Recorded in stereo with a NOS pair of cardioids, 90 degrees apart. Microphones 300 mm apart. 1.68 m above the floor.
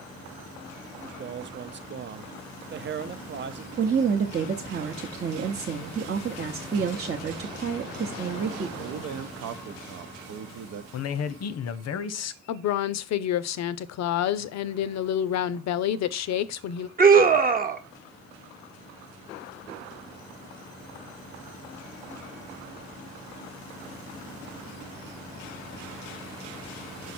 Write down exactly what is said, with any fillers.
Ball's once gone. The hair in the closet. When he learned of David's power to play and sing, he often asked the young shepherd to quiet his angry people. When they had eaten a very... A bronze figure of Santa Claus, and in the little round belly that shakes when he...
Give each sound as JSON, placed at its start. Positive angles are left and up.
{"t": 1.0, "sound": "a man speaking", "azimuth_deg": -35, "distance_m": 0.6}
{"t": 3.8, "sound": "a woman speaking", "azimuth_deg": -35, "distance_m": 0.7}
{"t": 8.8, "sound": "a man speaking", "azimuth_deg": -60, "distance_m": 0.7}
{"t": 10.9, "sound": "a man speaking", "azimuth_deg": 55, "distance_m": 0.8}
{"t": 12.5, "sound": "a woman speaking", "azimuth_deg": 60, "distance_m": 0.6}
{"t": 17.0, "sound": "a scream", "azimuth_deg": -30, "distance_m": 1.0}